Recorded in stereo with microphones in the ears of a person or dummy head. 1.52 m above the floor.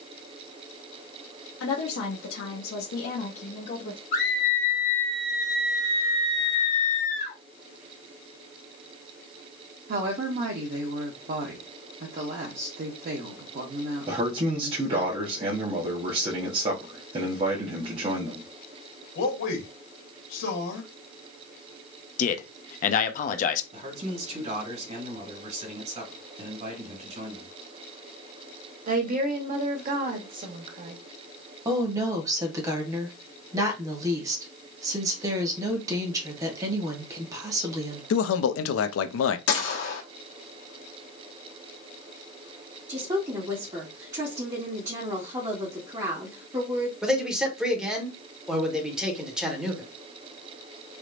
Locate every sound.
1.6 s a woman speaking: 80° left, 1.4 m; by 4.0 s 25° left (ahead or behind), 1.0 m
4.1 s a scream: 50° left (ahead or behind), 2 m
9.9 s a woman speaking: 50° right (ahead or behind), 0.8 m
14.1 s a man speaking: 35° right (ahead or behind), 0.9 m
19.1 s a man speaking: 70° left (ahead or behind), 1.7 m
22.2 s a man speaking: 50° left (ahead or behind), 0.6 m
23.7 s a man speaking: 35° right (ahead or behind), 2 m
28.9 s a woman speaking: 50° right (ahead or behind), 0.9 m
31.6 s a woman speaking: 20° right (ahead or behind), 0.9 m
38.1 s a man speaking: 85° left, 0.6 m
39.5 s a gunshot: 80° left, 1.4 m
42.9 s a woman speaking: 25° right (ahead or behind), 1.5 m
47.0 s a man speaking: 5° right (ahead or behind), 1.5 m